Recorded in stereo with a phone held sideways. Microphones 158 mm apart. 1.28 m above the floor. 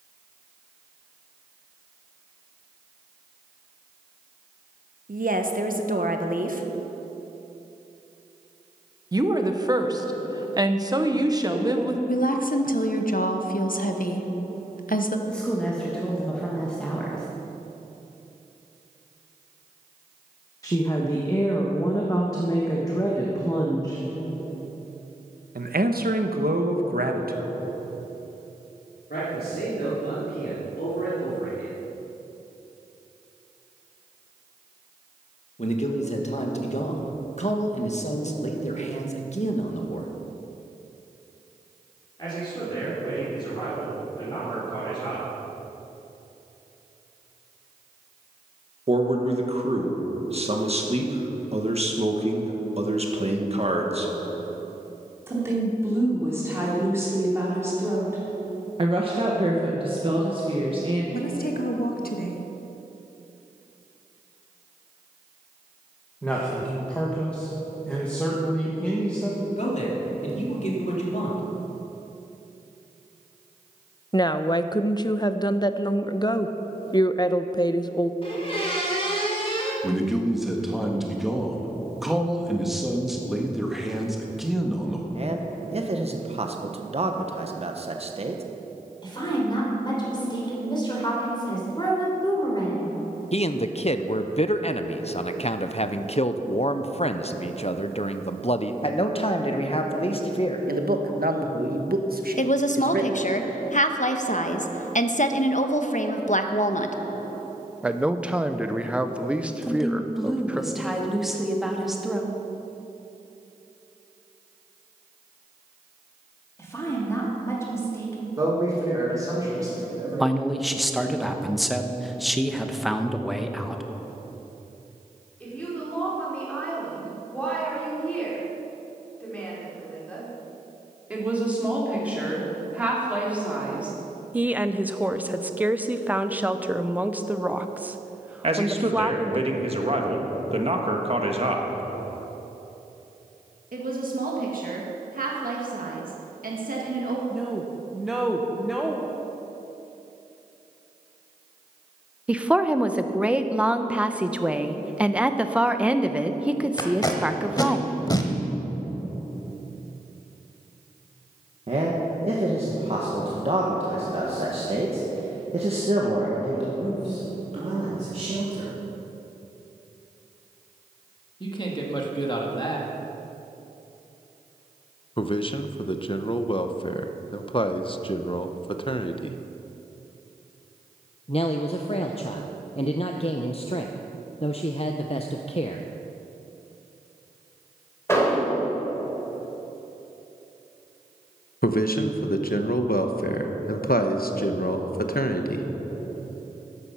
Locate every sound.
5.1 s a woman speaking: 65° right (ahead or behind), 1.1 m
9.1 s a woman speaking: 25° right (ahead or behind), 1.0 m
12.1 s a woman speaking: 65° left (ahead or behind), 1.1 m
15.3 s a woman speaking: 5° left (ahead or behind), 1.7 m
20.6 s a woman speaking: 25° left (ahead or behind), 1.2 m
25.6 s a man speaking: 75° right (ahead or behind), 1.0 m
29.1 s a man speaking: 90° left, 3 m
35.6 s a man speaking: 50° left (ahead or behind), 1.6 m
42.2 s a man speaking: 30° left (ahead or behind), 5 m
48.9 s a man speaking: 45° right (ahead or behind), 1.5 m
55.3 s a woman speaking: 15° right (ahead or behind), 3 m
58.8 s a woman speaking: 35° right (ahead or behind), 1.4 m
61.1 s a woman speaking: 75° left (ahead or behind), 1.2 m
66.2 s a man speaking: 5° left (ahead or behind), 1.7 m
69.6 s a man speaking: 50° left (ahead or behind), 3 m
74.1 s a woman speaking: 30° left (ahead or behind), 0.6 m
78.2 s a squeak: 40° left (ahead or behind), 2 m
79.8 s a man speaking: centre (ahead or behind), 1.5 m
85.1 s a man speaking: 45° right (ahead or behind), 1.0 m
89.0 s a woman speaking: 30° left (ahead or behind), 4 m
93.3 s a man speaking: 45° left (ahead or behind), 0.6 m
98.8 s a man speaking: 40° left (ahead or behind), 1.2 m
100.7 s a man speaking: 80° right, 1.3 m
102.4 s a woman speaking: 55° left (ahead or behind), 0.9 m
107.8 s a man speaking: 10° right (ahead or behind), 0.7 m
109.6 s a woman speaking: centre (ahead or behind), 1.7 m
116.6 s a woman speaking: 20° left (ahead or behind), 3 m
118.4 s a man speaking: 25° right (ahead or behind), 4.5 m
120.2 s a man speaking: centre (ahead or behind), 1.0 m
125.4 s a woman speaking: 10° left (ahead or behind), 4.5 m
131.1 s a woman speaking: 10° right (ahead or behind), 3 m
134.3 s a woman speaking: 10° right (ahead or behind), 0.6 m
138.4 s a man speaking: 40° right (ahead or behind), 1.3 m
143.7 s a woman speaking: 65° right (ahead or behind), 1.7 m
147.3 s a woman speaking: 5° right (ahead or behind), 0.9 m
152.3 s a woman speaking: 10° right (ahead or behind), 0.7 m
156.8 s tape being pulled: 25° left (ahead or behind), 1.3 m
161.7 s a man speaking: 40° right (ahead or behind), 1.6 m
166.8 s a man speaking: 45° right (ahead or behind), 3 m
171.4 s a man speaking: 30° left (ahead or behind), 1.9 m
175.2 s a man speaking: 35° left (ahead or behind), 0.7 m
181.3 s a man speaking: 40° left (ahead or behind), 0.6 m
188.1 s an explosion: 15° left (ahead or behind), 3 m
191.6 s a man speaking: 75° left (ahead or behind), 1.0 m